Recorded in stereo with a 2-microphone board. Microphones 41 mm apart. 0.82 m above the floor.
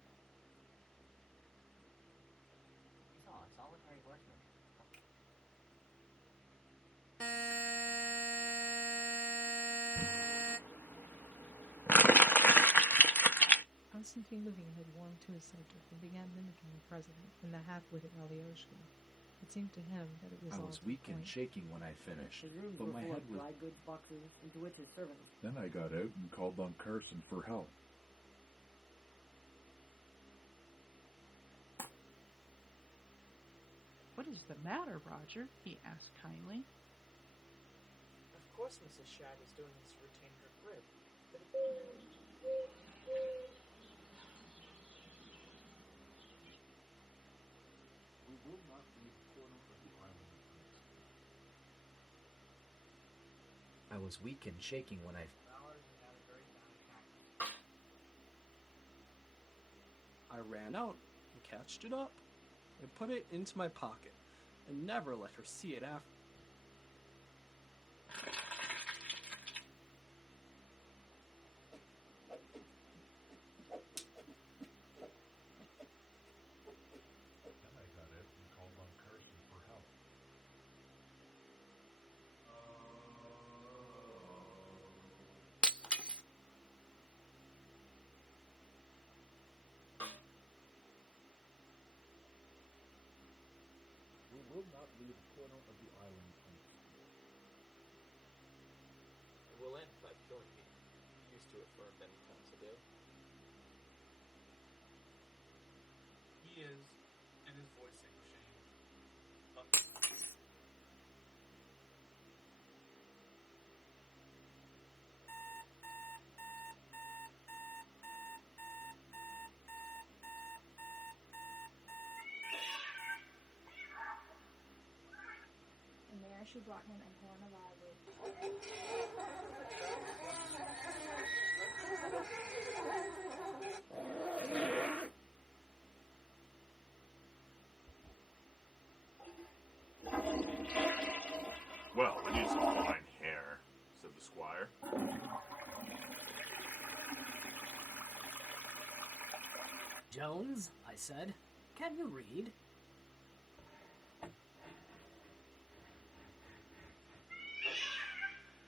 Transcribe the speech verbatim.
Oh, solitary workman. Constantine Levine had warmed to his subject and began mimicking the president and the half-witted Alyosha. It seemed to him that it was I all was weak and shaking when I finished, but my head was... dry goods boxes into which his servants... Then I got out and called on Carson for help. What is the matter, Roger? He asked kindly. Of course Missus Shad is doing this to retain her grip, but it... We will not leave the corner of the island. I was weak and shaking when I... I ran out and catched it up and put it into my pocket and never let her see it after. We will not leave the corner of the island unexplored. It will end by killing me, used to affirm many times a day. He is, and his voice sank shame. She brought him a horn of ivory. Well, it is fine hair, said the squire. Jones, I said, can you read?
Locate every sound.
3.1 s a man speaking: 35° left (ahead or behind), 2.5 m
4.9 s a finger snap: 20° left (ahead or behind), 1.7 m
7.2 s a buzzer: 30° left (ahead or behind), 1.4 m
10.0 s crumpling: 40° left (ahead or behind), 0.5 m
13.9 s a woman speaking: 20° left (ahead or behind), 0.6 m
20.5 s a man speaking: 10° left (ahead or behind), 0.9 m
22.4 s a man speaking: 50° left (ahead or behind), 1.2 m
25.4 s a man speaking: 50° left (ahead or behind), 0.7 m
31.8 s crumpling: 65° left (ahead or behind), 0.8 m
34.2 s a woman speaking: 30° right (ahead or behind), 0.5 m
38.3 s a woman speaking: 5° left (ahead or behind), 2 m
41.5 s a bird: 30° right (ahead or behind), 0.6 m
48.2 s a man speaking: 25° left (ahead or behind), 2.5 m
53.9 s a man speaking: 10° right (ahead or behind), 0.7 m
55.4 s a man speaking: 30° left (ahead or behind), 2.5 m
57.4 s a snare drum: 30° left (ahead or behind), 2.5 m
60.3 s a man speaking: 5° right (ahead or behind), 0.5 m
66.3 s crumpling: 25° left (ahead or behind), 1.7 m
71.7 s a whoosh: 10° right (ahead or behind), 1.4 m
77.6 s a man speaking: 35° left (ahead or behind), 2.5 m
82.5 s singing: 65° left (ahead or behind), 1.2 m
85.6 s breaking glass: 25° left (ahead or behind), 0.6 m
90.0 s a snare drum: 30° left (ahead or behind), 2.5 m
94.3 s a man speaking: 40° right (ahead or behind), 0.7 m
99.5 s a man speaking: 10° left (ahead or behind), 2 m
106.4 s a man speaking: 10° left (ahead or behind), 2 m
109.7 s breaking glass: 75° left (ahead or behind), 1.1 m
115.3 s an alarm clock: 65° left (ahead or behind), 1.6 m
122.2 s a cat meowing: 20° left (ahead or behind), 0.9 m
126.1 s a woman speaking: centre (ahead or behind), 1.2 m
128.1 s a squeak: 25° right (ahead or behind), 0.7 m
133.9 s a zipper: 25° left (ahead or behind), 1.2 m
137.9 s a toilet flushing: 25° left (ahead or behind), 2.5 m
141.9 s a man speaking: centre (ahead or behind), 1.2 m
144.8 s a toilet flushing: 40° right (ahead or behind), 0.6 m
150.1 s a man speaking: 10° right (ahead or behind), 0.8 m
153.6 s cutlery clinking: 30° left (ahead or behind), 2.5 m
157.3 s a cat meowing: centre (ahead or behind), 1.3 m